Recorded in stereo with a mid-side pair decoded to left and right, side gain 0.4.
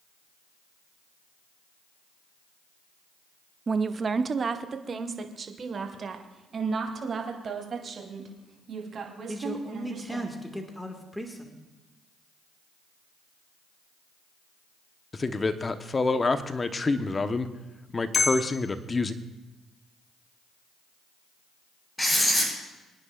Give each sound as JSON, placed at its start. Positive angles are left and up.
{"t": 3.7, "sound": "a woman speaking", "azimuth_deg": -40, "distance_m": 0.7}
{"t": 9.3, "sound": "a man speaking", "azimuth_deg": 0, "distance_m": 1.9}
{"t": 15.1, "sound": "a man speaking", "azimuth_deg": 30, "distance_m": 1.1}
{"t": 18.1, "sound": "a bell", "azimuth_deg": 35, "distance_m": 1.8}
{"t": 22.0, "sound": "writing", "azimuth_deg": 15, "distance_m": 6.0}